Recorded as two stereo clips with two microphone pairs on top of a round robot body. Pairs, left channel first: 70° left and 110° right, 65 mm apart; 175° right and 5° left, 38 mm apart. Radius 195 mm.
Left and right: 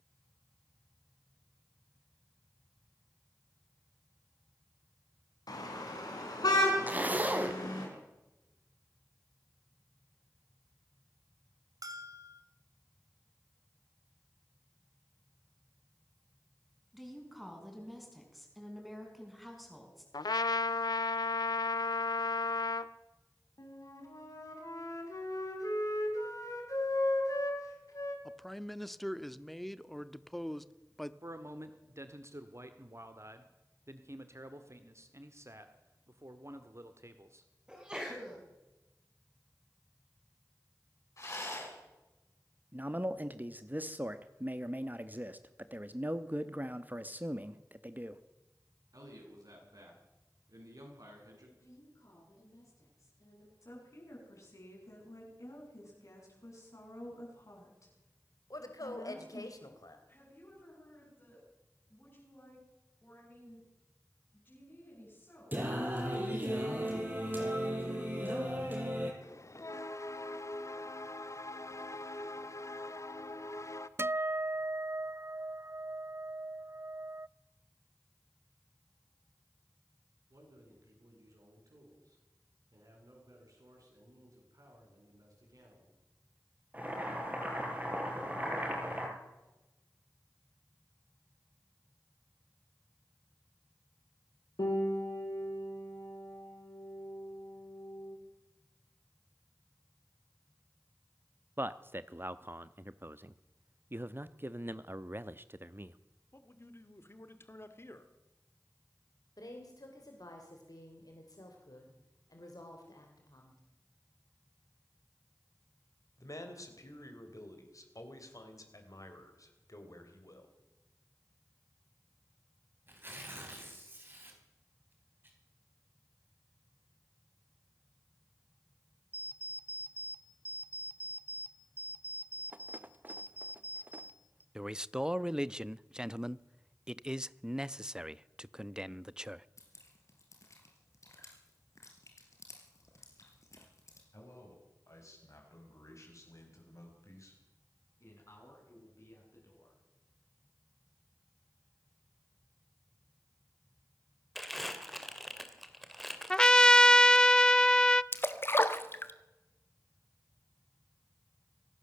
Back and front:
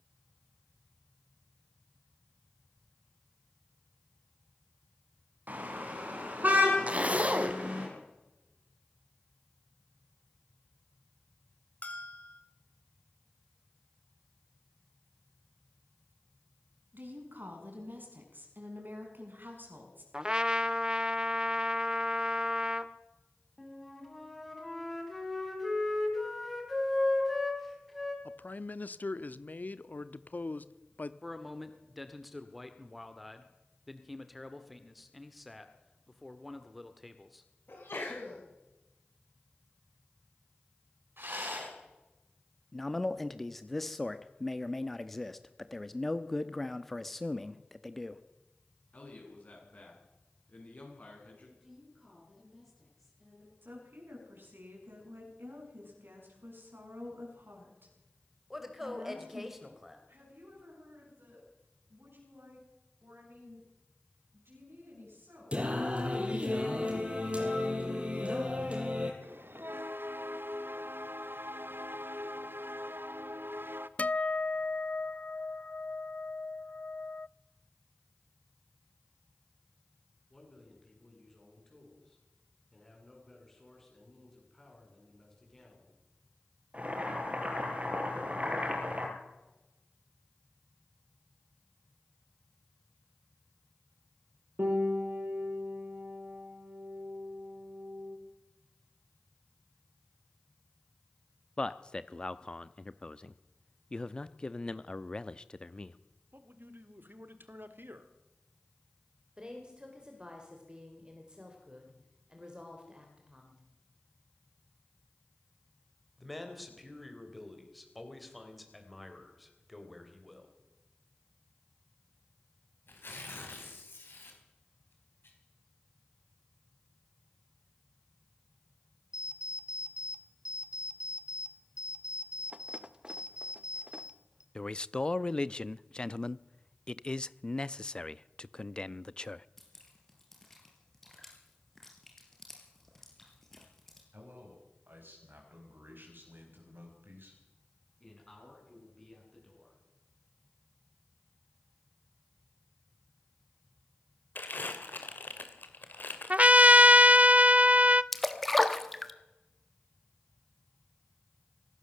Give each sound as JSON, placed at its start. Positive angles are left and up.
{"t": 5.5, "sound": "a car horn", "azimuth_deg": 50, "distance_m": 3.5}
{"t": 6.9, "sound": "a zipper", "azimuth_deg": -45, "distance_m": 1.3}
{"t": 11.8, "sound": "a bell", "azimuth_deg": -125, "distance_m": 2.5}
{"t": 16.9, "sound": "a woman speaking", "azimuth_deg": -20, "distance_m": 5.0}
{"t": 20.1, "sound": "a trumpet", "azimuth_deg": 80, "distance_m": 0.7}
{"t": 23.6, "sound": "a flute", "azimuth_deg": 105, "distance_m": 3.0}
{"t": 28.2, "sound": "a man speaking", "azimuth_deg": 165, "distance_m": 1.2}
{"t": 31.2, "sound": "a man speaking", "azimuth_deg": -80, "distance_m": 1.6}
{"t": 37.7, "sound": "a sneeze", "azimuth_deg": 175, "distance_m": 4.5}
{"t": 41.2, "sound": "a rattle", "azimuth_deg": 30, "distance_m": 8.5}
{"t": 42.7, "sound": "a man speaking", "azimuth_deg": -90, "distance_m": 1.2}
{"t": 48.9, "sound": "a man speaking", "azimuth_deg": -125, "distance_m": 8.5}
{"t": 51.6, "sound": "a woman speaking", "azimuth_deg": 105, "distance_m": 9.5}
{"t": 53.6, "sound": "a woman speaking", "azimuth_deg": 30, "distance_m": 7.0}
{"t": 58.5, "sound": "a woman speaking", "azimuth_deg": 95, "distance_m": 3.0}
{"t": 60.1, "sound": "a woman speaking", "azimuth_deg": 10, "distance_m": 8.0}
{"t": 65.5, "sound": "singing", "azimuth_deg": -50, "distance_m": 3.5}
{"t": 69.2, "sound": "a bell", "azimuth_deg": 30, "distance_m": 0.8}
{"t": 74.0, "sound": "a guitar", "azimuth_deg": -130, "distance_m": 0.5}
{"t": 80.3, "sound": "a man speaking", "azimuth_deg": -95, "distance_m": 8.0}
{"t": 86.7, "sound": "boiling", "azimuth_deg": -45, "distance_m": 4.5}
{"t": 94.6, "sound": "a piano", "azimuth_deg": 45, "distance_m": 3.5}
{"t": 101.6, "sound": "a man speaking", "azimuth_deg": -115, "distance_m": 0.9}
{"t": 106.3, "sound": "a man speaking", "azimuth_deg": 20, "distance_m": 1.8}
{"t": 109.4, "sound": "a woman speaking", "azimuth_deg": 75, "distance_m": 3.5}
{"t": 116.2, "sound": "a man speaking", "azimuth_deg": 100, "distance_m": 3.5}
{"t": 122.9, "sound": "tearing paper", "azimuth_deg": -165, "distance_m": 4.5}
{"t": 129.1, "sound": "an alarm clock", "azimuth_deg": -55, "distance_m": 1.2}
{"t": 134.6, "sound": "a man speaking", "azimuth_deg": -150, "distance_m": 0.8}
{"t": 139.6, "sound": "dripping", "azimuth_deg": 110, "distance_m": 3.0}
{"t": 144.1, "sound": "a man speaking", "azimuth_deg": 30, "distance_m": 5.5}
{"t": 148.0, "sound": "a man speaking", "azimuth_deg": 110, "distance_m": 8.0}
{"t": 154.3, "sound": "crumpling", "azimuth_deg": 160, "distance_m": 2.0}
{"t": 156.3, "sound": "a trumpet", "azimuth_deg": -15, "distance_m": 0.7}
{"t": 158.1, "sound": "a splash", "azimuth_deg": 110, "distance_m": 1.7}